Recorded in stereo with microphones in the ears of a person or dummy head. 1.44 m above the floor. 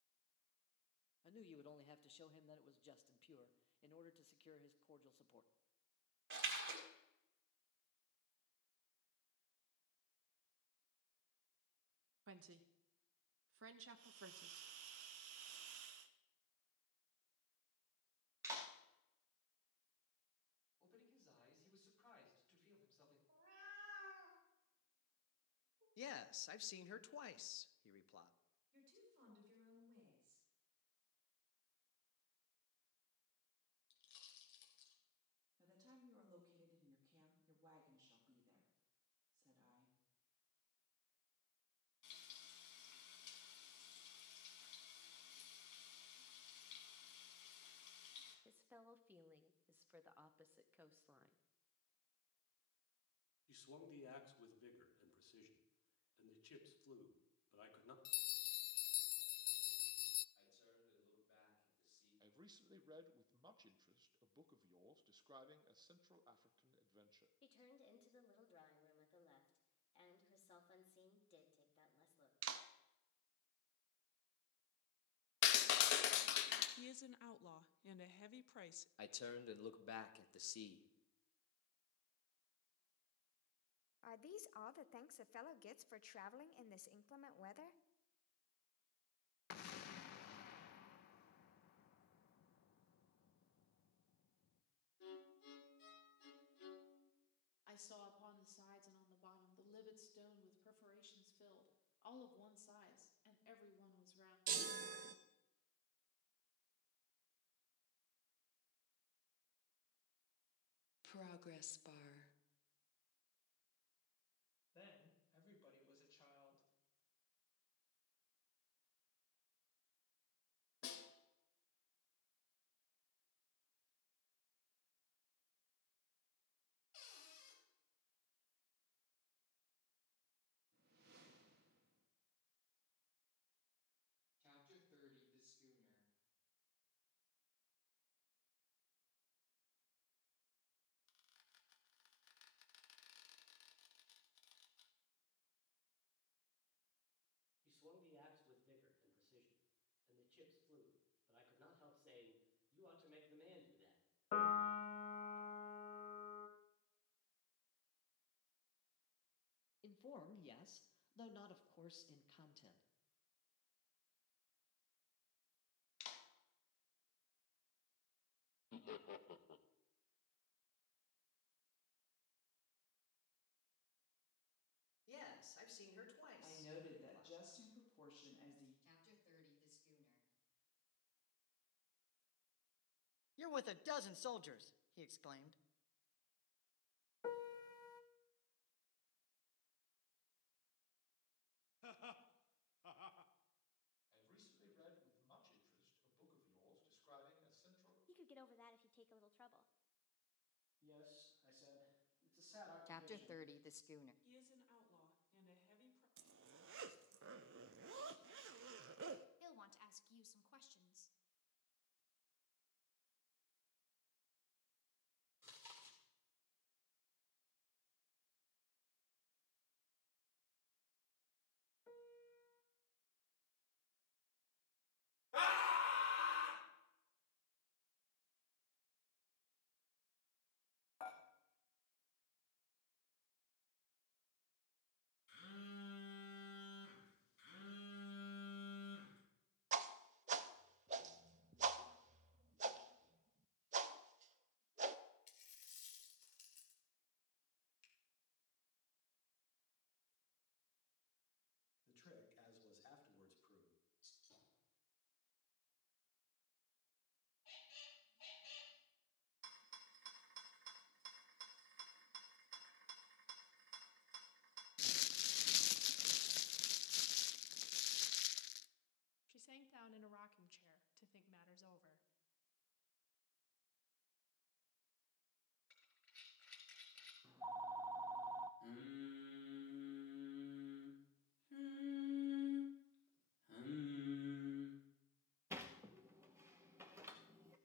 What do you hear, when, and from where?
1.2 s a man speaking: 25° left (ahead or behind), 1.0 m
6.3 s a splash: 70° right (ahead or behind), 1.6 m
12.3 s a woman speaking: 65° right (ahead or behind), 0.9 m
14.0 s a hiss: 85° right, 0.7 m
18.4 s a clap: 10° right (ahead or behind), 3 m
20.8 s a man speaking: 15° left (ahead or behind), 9.5 m
23.3 s a cat meowing: 50° right (ahead or behind), 4.5 m
26.0 s a man speaking: 70° left (ahead or behind), 0.9 m
28.7 s a woman speaking: 45° right (ahead or behind), 5.5 m
33.9 s a pop: 60° left (ahead or behind), 4 m
35.6 s a woman speaking: 15° right (ahead or behind), 3 m
42.0 s frying: 70° left (ahead or behind), 4 m
48.5 s a woman speaking: 15° right (ahead or behind), 0.9 m
53.5 s a man speaking: 85° left, 2.5 m
58.0 s a bell: 75° left (ahead or behind), 0.5 m
60.4 s a man speaking: 80° left, 8.5 m
62.2 s a man speaking: 20° right (ahead or behind), 0.9 m
67.4 s a woman speaking: 25° left (ahead or behind), 2.5 m
72.4 s a clap: 70° right (ahead or behind), 0.8 m
75.4 s a clap: 70° left (ahead or behind), 1.9 m
76.8 s a woman speaking: 60° left (ahead or behind), 0.6 m
79.0 s a man speaking: 75° left (ahead or behind), 1.2 m
84.0 s a woman speaking: 40° left (ahead or behind), 0.6 m
89.5 s an explosion: 50° left (ahead or behind), 1.0 m
95.0 s a violin: 60° left (ahead or behind), 1.7 m
97.7 s a woman speaking: 45° left (ahead or behind), 2 m
104.5 s a chime: 40° right (ahead or behind), 0.8 m
111.0 s a woman speaking: 55° left (ahead or behind), 1.2 m
114.7 s a woman speaking: 25° left (ahead or behind), 5 m
120.8 s a snare drum: 75° left (ahead or behind), 3.5 m
126.9 s a cupboard door: 50° left (ahead or behind), 5.5 m
130.7 s a whoosh: 50° right (ahead or behind), 1.7 m
134.4 s a woman speaking: 5° right (ahead or behind), 9.5 m
141.1 s a squeak: 75° left (ahead or behind), 1.6 m
147.6 s a man speaking: centre (ahead or behind), 8 m
154.3 s a piano: 30° left (ahead or behind), 1.8 m
159.8 s a man speaking: 35° left (ahead or behind), 1.1 m
166.0 s a clap: 45° left (ahead or behind), 1.7 m
168.7 s laughter: 50° left (ahead or behind), 1.0 m
175.1 s a man speaking: 80° left, 4.5 m
176.4 s a woman speaking: 35° left (ahead or behind), 2.5 m
178.8 s a woman speaking: 50° left (ahead or behind), 7.5 m
183.4 s a man speaking: 65° left (ahead or behind), 0.6 m
187.2 s a piano: 15° left (ahead or behind), 0.7 m
191.8 s laughter: 75° left (ahead or behind), 1.3 m
194.1 s a man speaking: 30° left (ahead or behind), 8 m
198.1 s a woman speaking: centre (ahead or behind), 0.6 m
200.8 s a man speaking: 10° right (ahead or behind), 8 m
202.9 s a woman speaking: 10° left (ahead or behind), 0.6 m
204.2 s a woman speaking: 50° left (ahead or behind), 4 m
206.2 s a zipper: 75° right (ahead or behind), 0.6 m
209.4 s a woman speaking: 85° left, 1.2 m
215.4 s chewing: 15° right (ahead or behind), 2 m
221.9 s a piano: 15° left (ahead or behind), 1.0 m
225.3 s a scream: 70° left (ahead or behind), 3 m
231.0 s dishes clattering: 35° left (ahead or behind), 2 m
235.3 s a phone buzzing: 65° left (ahead or behind), 7 m
239.7 s a whoosh: 30° right (ahead or behind), 0.5 m
245.3 s a dropped coin: 45° left (ahead or behind), 2.0 m
247.8 s a finger snap: 60° left (ahead or behind), 3 m
251.9 s a man speaking: 45° left (ahead or behind), 4 m
254.0 s a gunshot: 15° left (ahead or behind), 10 m
257.4 s a squeak: 70° left (ahead or behind), 8.5 m
259.4 s a rattle: 60° right (ahead or behind), 1.5 m
264.8 s crumpling: 65° left (ahead or behind), 0.6 m
269.3 s a woman speaking: 70° left (ahead or behind), 1.0 m
275.7 s breathing: 5° left (ahead or behind), 4 m
277.2 s a phone ringing: 10° right (ahead or behind), 0.6 m
278.6 s singing: 50° left (ahead or behind), 3.5 m
285.5 s a sliding door: 10° right (ahead or behind), 1.0 m